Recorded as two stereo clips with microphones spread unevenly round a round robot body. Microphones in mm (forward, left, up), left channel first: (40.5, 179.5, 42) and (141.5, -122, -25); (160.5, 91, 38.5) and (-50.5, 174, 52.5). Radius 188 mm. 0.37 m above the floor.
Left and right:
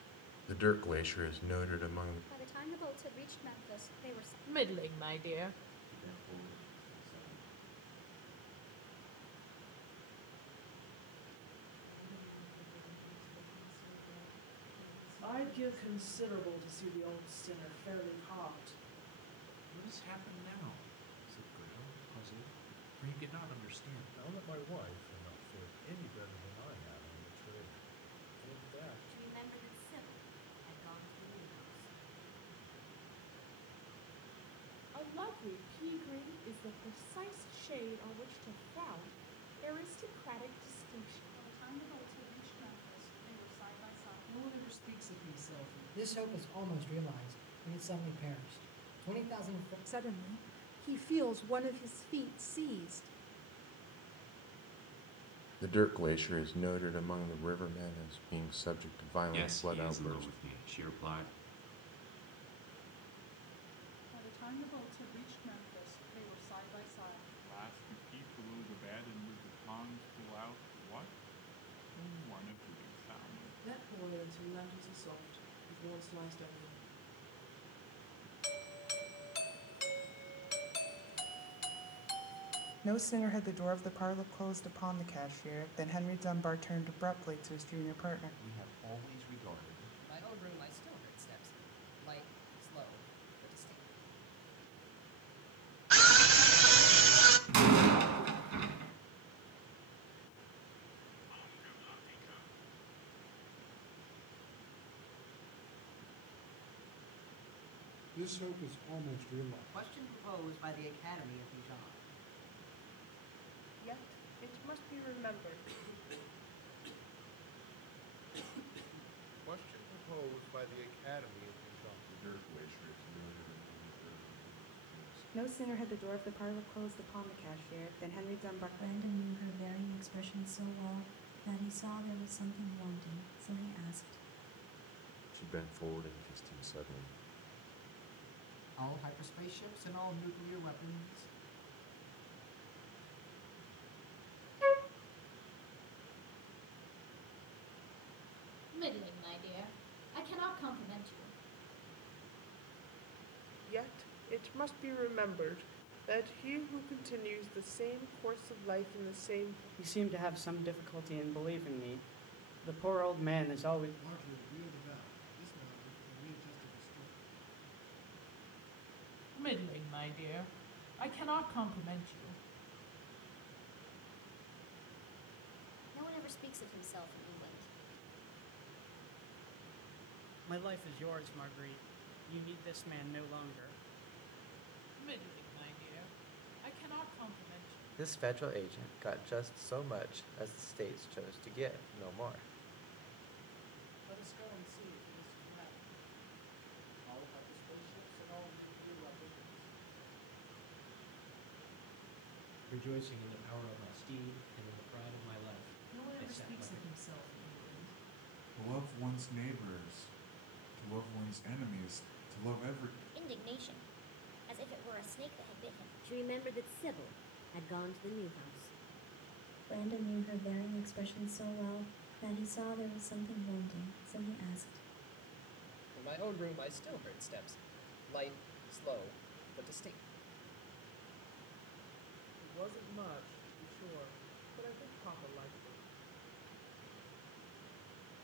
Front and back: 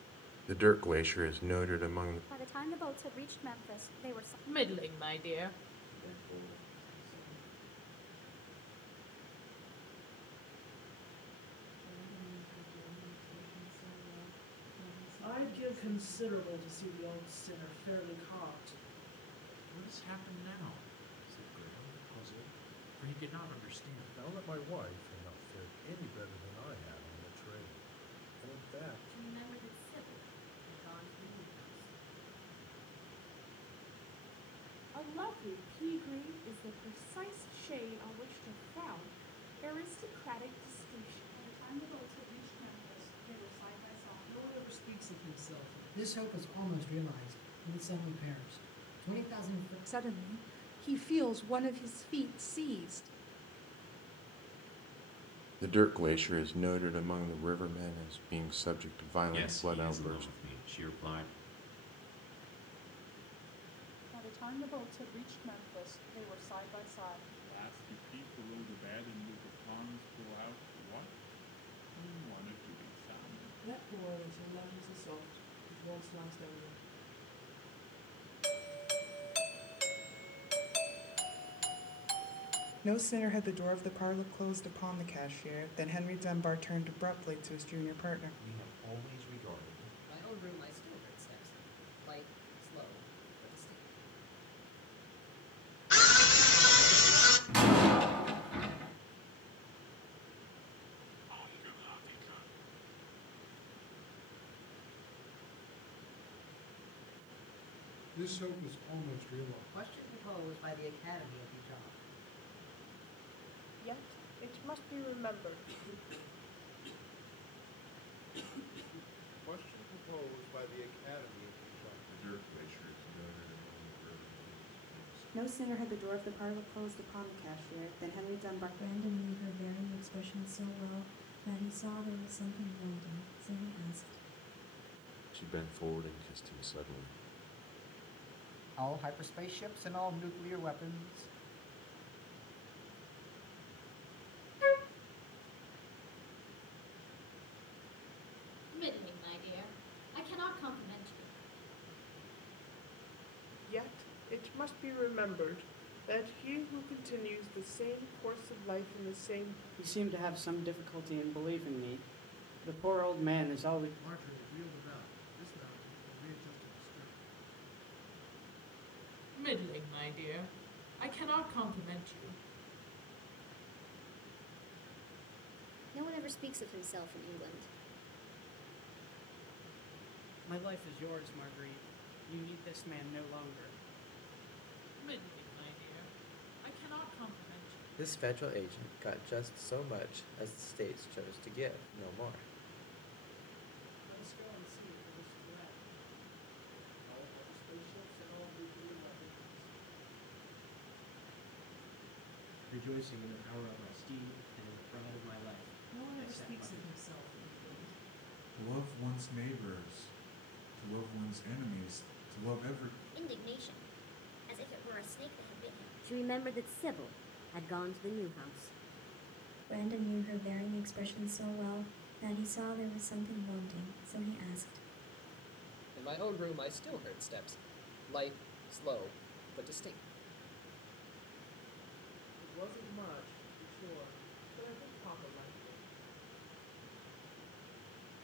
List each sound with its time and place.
0.5 s a man speaking: 75° left, 1.4 m
2.3 s a woman speaking: 45° left, 1.3 m
4.5 s a woman speaking: 85° right, 1.3 m
5.8 s a man speaking: 25° right, 8.5 m
11.8 s a woman speaking: 65° right, 4.5 m
15.2 s a woman speaking: 50° right, 6.5 m
19.7 s a man speaking: 20° right, 3.5 m
24.2 s a man speaking: 40° left, 1.9 m
29.1 s a woman speaking: 60° right, 3.5 m
34.9 s a woman speaking: 120° right, 1.4 m
41.3 s a woman speaking: 135° right, 4 m
44.3 s a woman speaking: 15° right, 8 m
46.0 s a man speaking: 10° right, 6 m
49.9 s a woman speaking: 105° right, 1.0 m
55.6 s a man speaking: 165° right, 0.8 m
59.3 s a man speaking: 50° right, 3.5 m
64.1 s a woman speaking: 45° left, 2.5 m
67.3 s a man speaking: 20° left, 3 m
73.6 s a woman speaking: 85° right, 4.5 m
78.4 s a doorbell: 65° left, 3 m
82.8 s a woman speaking: 25° left, 2 m
88.4 s a man speaking: 135° right, 1.5 m
90.0 s a man speaking: 65° right, 2.5 m
95.9 s a scream: 40° right, 2.5 m
97.5 s a door slam: 110° right, 2.5 m
101.3 s whispering: 110° left, 1.3 m
108.2 s a man speaking: 5° right, 5 m
109.7 s a man speaking: 65° right, 3 m
113.8 s a woman speaking: 45° left, 2.5 m
115.7 s a cough: 75° right, 5.5 m
119.5 s a man speaking: 55° right, 1.4 m
122.1 s a man speaking: 20° right, 6 m
125.3 s a woman speaking: 140° right, 1.5 m
128.8 s a woman speaking: 80° right, 3 m
135.3 s a man speaking: 15° left, 1.1 m
138.8 s a man speaking: 75° left, 2.5 m
144.6 s a flute: 15° left, 1.7 m
148.7 s a woman speaking: 25° right, 10 m
153.7 s a woman speaking: 45° right, 1.3 m
159.8 s a man speaking: 140° right, 1.1 m
164.0 s a man speaking: 10° right, 7 m
169.3 s a woman speaking: 160° right, 2 m
175.9 s a woman speaking: 120° left, 1.0 m
180.5 s a man speaking: 50° right, 1.2 m
185.0 s a woman speaking: 15° right, 3 m
188.0 s a man speaking: straight ahead, 1.5 m
194.1 s a man speaking: 25° right, 8.5 m
197.1 s a man speaking: 30° right, 10 m
202.7 s a man speaking: 45° right, 6.5 m
205.9 s a woman speaking: 90° right, 5 m
208.6 s a man speaking: 50° right, 7.5 m
213.0 s a woman speaking: 10° right, 2 m
216.0 s a woman speaking: 40° left, 0.9 m
219.7 s a woman speaking: 175° right, 1.6 m
225.9 s a man speaking: 40° left, 1.8 m
232.4 s a woman speaking: 50° right, 1.7 m